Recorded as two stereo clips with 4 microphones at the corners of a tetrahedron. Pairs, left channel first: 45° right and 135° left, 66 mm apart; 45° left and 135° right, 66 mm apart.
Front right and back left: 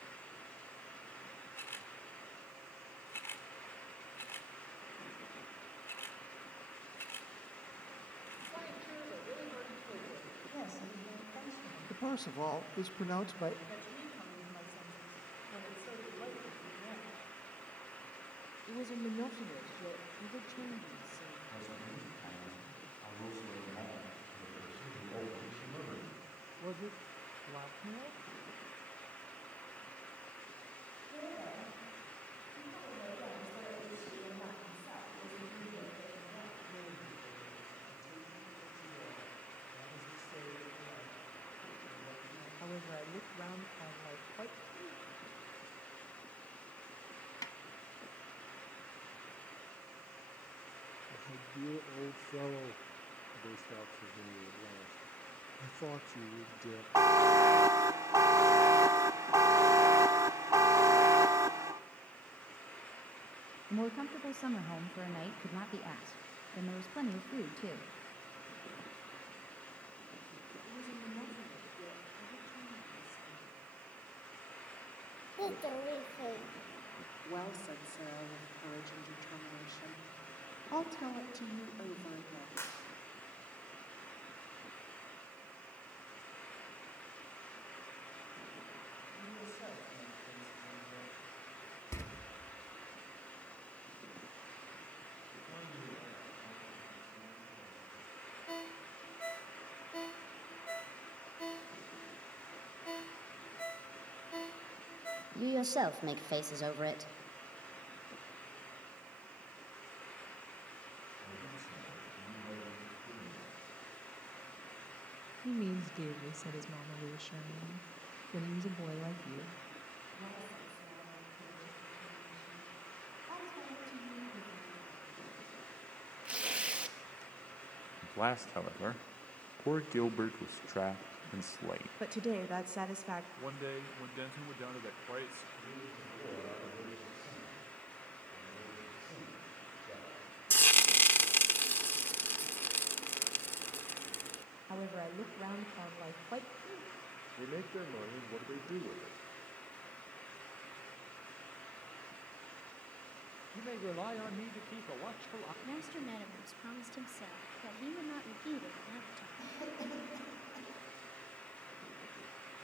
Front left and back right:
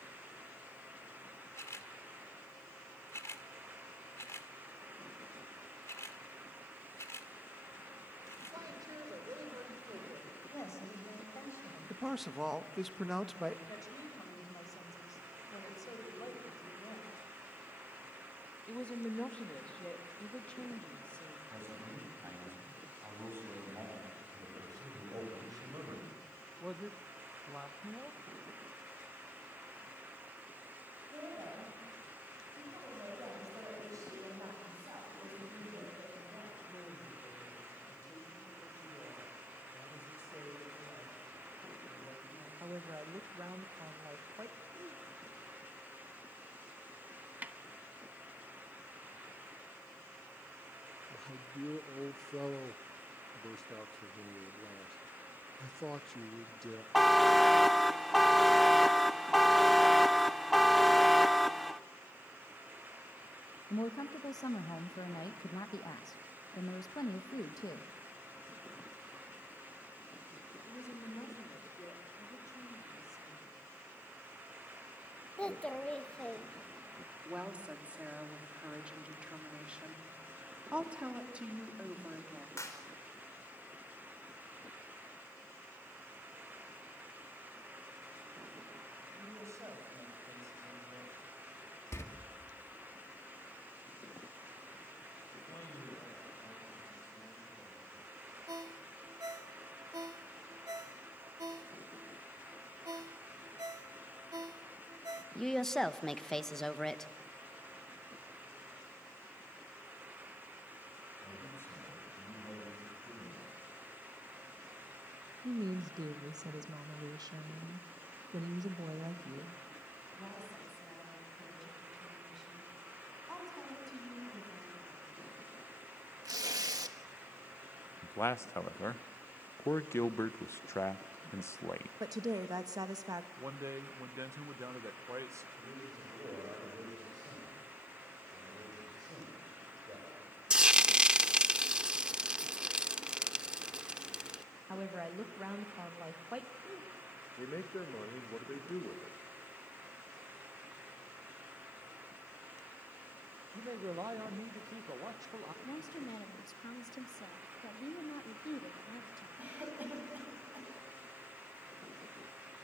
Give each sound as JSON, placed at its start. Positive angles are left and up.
{"t": 1.6, "sound": "a camera shutter", "azimuth_deg": 5, "distance_m": 1.6}
{"t": 8.5, "sound": "a woman speaking", "azimuth_deg": -150, "distance_m": 5.5}
{"t": 10.5, "sound": "a woman speaking", "azimuth_deg": 0, "distance_m": 6.0}
{"t": 11.9, "sound": "a man speaking", "azimuth_deg": -50, "distance_m": 1.1}
{"t": 13.7, "sound": "a woman speaking", "azimuth_deg": 15, "distance_m": 6.0}
{"t": 18.7, "sound": "a woman speaking", "azimuth_deg": -25, "distance_m": 2.0}
{"t": 21.5, "sound": "a man speaking", "azimuth_deg": -80, "distance_m": 9.5}
{"t": 24.3, "sound": "a man speaking", "azimuth_deg": -150, "distance_m": 7.5}
{"t": 26.6, "sound": "a man speaking", "azimuth_deg": 140, "distance_m": 1.3}
{"t": 31.1, "sound": "a woman speaking", "azimuth_deg": -100, "distance_m": 6.5}
{"t": 36.7, "sound": "a woman speaking", "azimuth_deg": -5, "distance_m": 6.5}
{"t": 42.6, "sound": "a woman speaking", "azimuth_deg": -90, "distance_m": 1.4}
{"t": 47.4, "sound": "a snare drum", "azimuth_deg": -70, "distance_m": 1.0}
{"t": 51.1, "sound": "a man speaking", "azimuth_deg": -35, "distance_m": 0.8}
{"t": 56.9, "sound": "a buzzer", "azimuth_deg": 135, "distance_m": 0.8}
{"t": 63.7, "sound": "a woman speaking", "azimuth_deg": 30, "distance_m": 1.0}
{"t": 70.7, "sound": "a woman speaking", "azimuth_deg": 5, "distance_m": 2.5}
{"t": 75.4, "sound": "a child speaking", "azimuth_deg": -30, "distance_m": 1.1}
{"t": 77.2, "sound": "a woman speaking", "azimuth_deg": -60, "distance_m": 3.0}
{"t": 82.6, "sound": "a clap", "azimuth_deg": 5, "distance_m": 4.5}
{"t": 89.1, "sound": "a woman speaking", "azimuth_deg": -90, "distance_m": 6.5}
{"t": 91.9, "sound": "a door slam", "azimuth_deg": 0, "distance_m": 2.0}
{"t": 95.3, "sound": "a man speaking", "azimuth_deg": 5, "distance_m": 7.5}
{"t": 98.5, "sound": "a ringtone", "azimuth_deg": -115, "distance_m": 1.8}
{"t": 105.3, "sound": "a woman speaking", "azimuth_deg": 130, "distance_m": 1.2}
{"t": 111.2, "sound": "a man speaking", "azimuth_deg": 100, "distance_m": 8.0}
{"t": 115.4, "sound": "a woman speaking", "azimuth_deg": -130, "distance_m": 0.9}
{"t": 120.1, "sound": "a woman speaking", "azimuth_deg": 135, "distance_m": 9.0}
{"t": 126.2, "sound": "tearing paper", "azimuth_deg": -155, "distance_m": 1.5}
{"t": 128.0, "sound": "a man speaking", "azimuth_deg": 0, "distance_m": 0.7}
{"t": 132.0, "sound": "a woman speaking", "azimuth_deg": -150, "distance_m": 1.1}
{"t": 133.4, "sound": "a man speaking", "azimuth_deg": -175, "distance_m": 1.0}
{"t": 135.6, "sound": "a man speaking", "azimuth_deg": -120, "distance_m": 6.5}
{"t": 140.5, "sound": "frying", "azimuth_deg": -70, "distance_m": 0.9}
{"t": 144.7, "sound": "a woman speaking", "azimuth_deg": 155, "distance_m": 1.4}
{"t": 147.4, "sound": "a man speaking", "azimuth_deg": 100, "distance_m": 1.3}
{"t": 153.5, "sound": "a man speaking", "azimuth_deg": -115, "distance_m": 1.2}
{"t": 155.6, "sound": "a woman speaking", "azimuth_deg": 45, "distance_m": 1.6}
{"t": 159.4, "sound": "a cough", "azimuth_deg": -70, "distance_m": 8.0}